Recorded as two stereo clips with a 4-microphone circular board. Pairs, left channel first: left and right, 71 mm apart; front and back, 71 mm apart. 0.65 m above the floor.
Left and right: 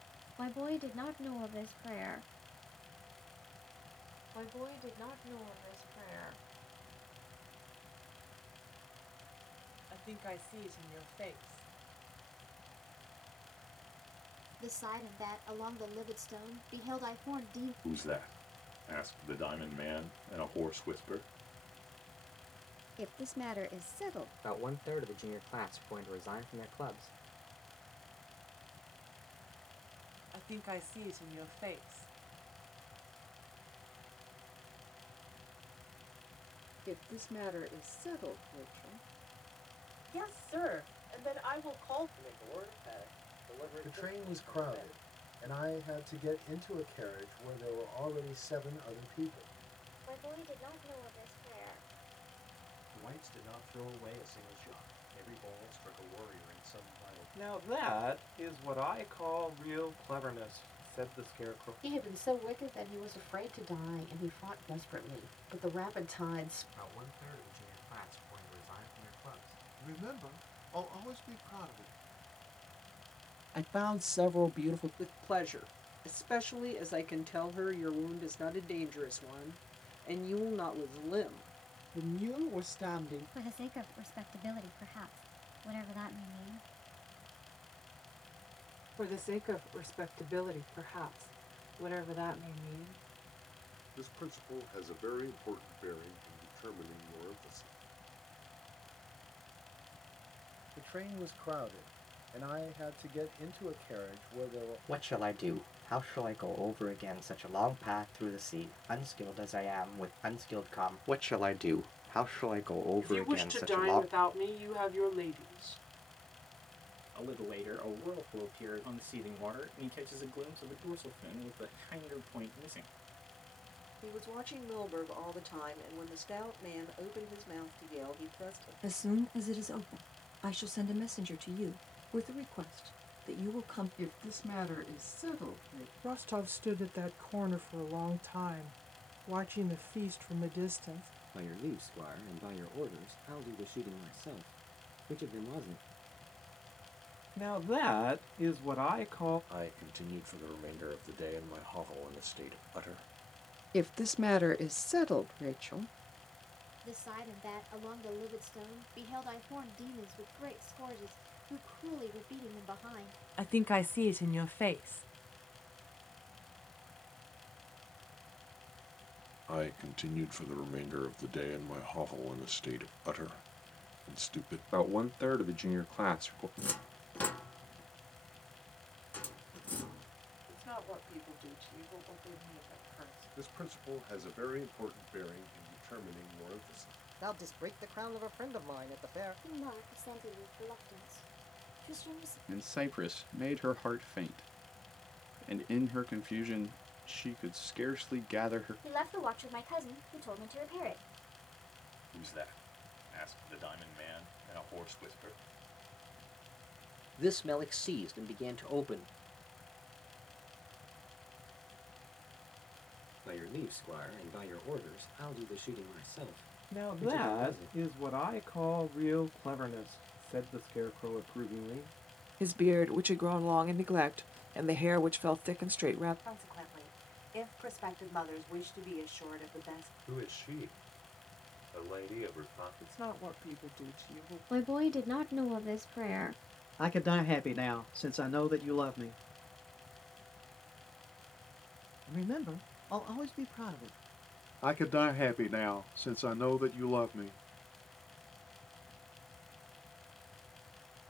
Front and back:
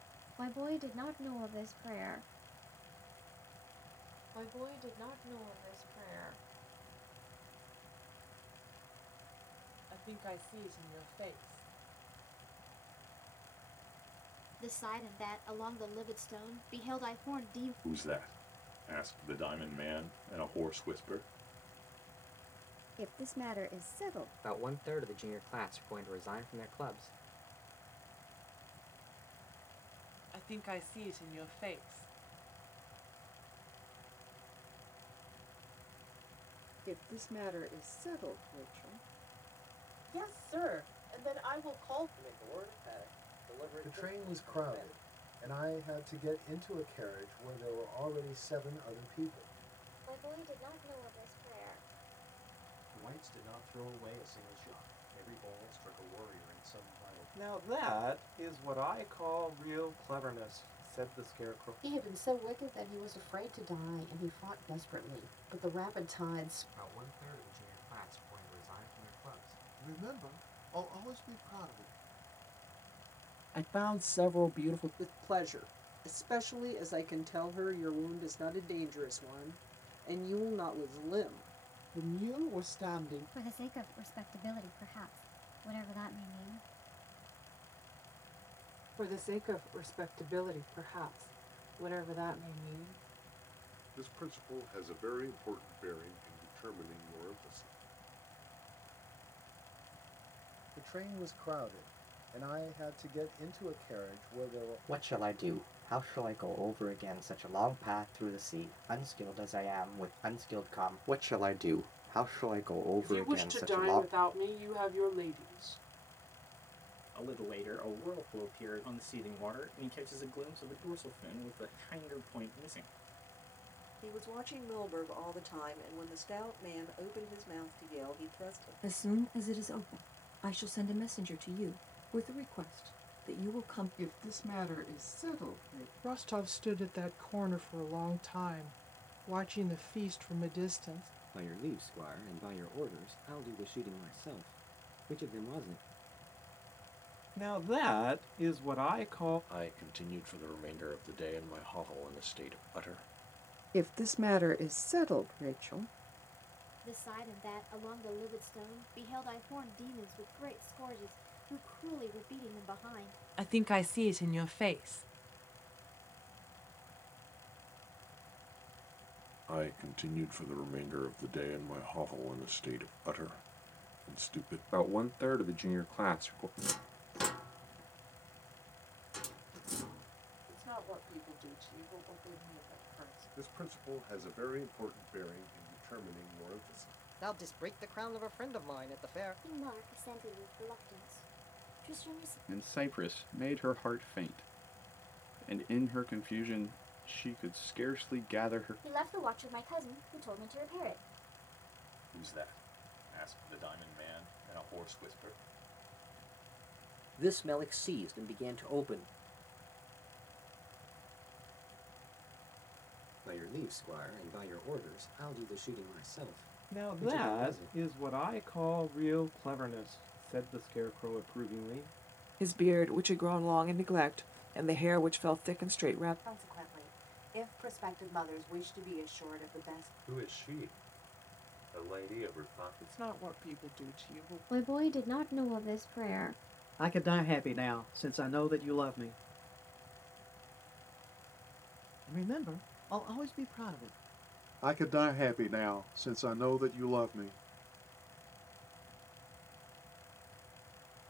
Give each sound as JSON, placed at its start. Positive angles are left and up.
{"t": 0.4, "sound": "a woman speaking", "azimuth_deg": 150, "distance_m": 1.0}
{"t": 4.3, "sound": "a woman speaking", "azimuth_deg": 135, "distance_m": 3.0}
{"t": 9.9, "sound": "a woman speaking", "azimuth_deg": 170, "distance_m": 2.5}
{"t": 14.6, "sound": "a woman speaking", "azimuth_deg": -70, "distance_m": 1.1}
{"t": 17.8, "sound": "a man speaking", "azimuth_deg": 135, "distance_m": 1.3}
{"t": 23.0, "sound": "a woman speaking", "azimuth_deg": -170, "distance_m": 0.6}
{"t": 24.4, "sound": "a man speaking", "azimuth_deg": 85, "distance_m": 1.0}
{"t": 30.3, "sound": "a woman speaking", "azimuth_deg": -70, "distance_m": 1.0}
{"t": 36.9, "sound": "a woman speaking", "azimuth_deg": 135, "distance_m": 1.3}
{"t": 40.1, "sound": "a woman speaking", "azimuth_deg": 145, "distance_m": 3.0}
{"t": 42.2, "sound": "a man speaking", "azimuth_deg": 145, "distance_m": 2.5}
{"t": 43.8, "sound": "a man speaking", "azimuth_deg": 130, "distance_m": 2.0}
{"t": 50.1, "sound": "a woman speaking", "azimuth_deg": 145, "distance_m": 2.5}
{"t": 52.9, "sound": "a man speaking", "azimuth_deg": 165, "distance_m": 1.8}
{"t": 57.4, "sound": "a man speaking", "azimuth_deg": 155, "distance_m": 1.8}
{"t": 61.8, "sound": "a woman speaking", "azimuth_deg": 165, "distance_m": 2.0}
{"t": 66.8, "sound": "a man speaking", "azimuth_deg": 140, "distance_m": 3.0}
{"t": 69.8, "sound": "a man speaking", "azimuth_deg": 165, "distance_m": 2.5}
{"t": 73.5, "sound": "a woman speaking", "azimuth_deg": -10, "distance_m": 0.6}
{"t": 75.0, "sound": "a woman speaking", "azimuth_deg": 160, "distance_m": 0.9}
{"t": 81.9, "sound": "a woman speaking", "azimuth_deg": 175, "distance_m": 2.0}
{"t": 83.3, "sound": "a woman speaking", "azimuth_deg": -10, "distance_m": 1.1}
{"t": 89.0, "sound": "a woman speaking", "azimuth_deg": 140, "distance_m": 1.9}
{"t": 94.0, "sound": "a man speaking", "azimuth_deg": 110, "distance_m": 1.2}
{"t": 100.8, "sound": "a man speaking", "azimuth_deg": -155, "distance_m": 0.8}
{"t": 104.9, "sound": "a man speaking", "azimuth_deg": 175, "distance_m": 2.0}
{"t": 111.1, "sound": "a man speaking", "azimuth_deg": 170, "distance_m": 0.9}
{"t": 113.0, "sound": "a woman speaking", "azimuth_deg": 160, "distance_m": 2.5}
{"t": 117.2, "sound": "a man speaking", "azimuth_deg": -35, "distance_m": 1.3}
{"t": 124.0, "sound": "a woman speaking", "azimuth_deg": 35, "distance_m": 1.3}
{"t": 128.8, "sound": "a woman speaking", "azimuth_deg": 0, "distance_m": 1.1}
{"t": 134.0, "sound": "a woman speaking", "azimuth_deg": 40, "distance_m": 1.6}
{"t": 136.0, "sound": "a woman speaking", "azimuth_deg": -115, "distance_m": 0.7}
{"t": 141.3, "sound": "a man speaking", "azimuth_deg": -125, "distance_m": 0.6}
{"t": 147.4, "sound": "a man speaking", "azimuth_deg": 100, "distance_m": 0.8}
{"t": 149.5, "sound": "a man speaking", "azimuth_deg": -65, "distance_m": 0.8}
{"t": 153.7, "sound": "a woman speaking", "azimuth_deg": 170, "distance_m": 0.6}
{"t": 156.8, "sound": "a woman speaking", "azimuth_deg": -25, "distance_m": 1.0}
{"t": 163.4, "sound": "a woman speaking", "azimuth_deg": 100, "distance_m": 0.5}
{"t": 169.5, "sound": "a man speaking", "azimuth_deg": 165, "distance_m": 0.6}
{"t": 174.7, "sound": "a man speaking", "azimuth_deg": 25, "distance_m": 0.8}
{"t": 176.6, "sound": "a cupboard door", "azimuth_deg": 75, "distance_m": 1.0}
{"t": 180.5, "sound": "a woman speaking", "azimuth_deg": 160, "distance_m": 2.5}
{"t": 183.4, "sound": "a man speaking", "azimuth_deg": -170, "distance_m": 1.2}
{"t": 187.2, "sound": "a man speaking", "azimuth_deg": -85, "distance_m": 0.7}
{"t": 189.4, "sound": "a woman speaking", "azimuth_deg": 120, "distance_m": 1.4}
{"t": 192.5, "sound": "a man speaking", "azimuth_deg": -15, "distance_m": 0.5}
{"t": 198.8, "sound": "a woman speaking", "azimuth_deg": 135, "distance_m": 2.5}
{"t": 202.1, "sound": "a man speaking", "azimuth_deg": 160, "distance_m": 2.5}
{"t": 207.2, "sound": "a man speaking", "azimuth_deg": 155, "distance_m": 0.8}
{"t": 213.2, "sound": "a man speaking", "azimuth_deg": 155, "distance_m": 1.8}
{"t": 216.7, "sound": "a man speaking", "azimuth_deg": 65, "distance_m": 0.7}
{"t": 222.4, "sound": "a woman speaking", "azimuth_deg": -140, "distance_m": 0.6}
{"t": 226.2, "sound": "a woman speaking", "azimuth_deg": 140, "distance_m": 2.5}
{"t": 230.1, "sound": "a man speaking", "azimuth_deg": 130, "distance_m": 1.8}
{"t": 232.8, "sound": "a woman speaking", "azimuth_deg": 80, "distance_m": 1.0}
{"t": 234.5, "sound": "a woman speaking", "azimuth_deg": 0, "distance_m": 0.8}
{"t": 236.8, "sound": "a man speaking", "azimuth_deg": 40, "distance_m": 0.6}
{"t": 242.1, "sound": "a man speaking", "azimuth_deg": 45, "distance_m": 0.6}
{"t": 244.6, "sound": "a man speaking", "azimuth_deg": 145, "distance_m": 0.7}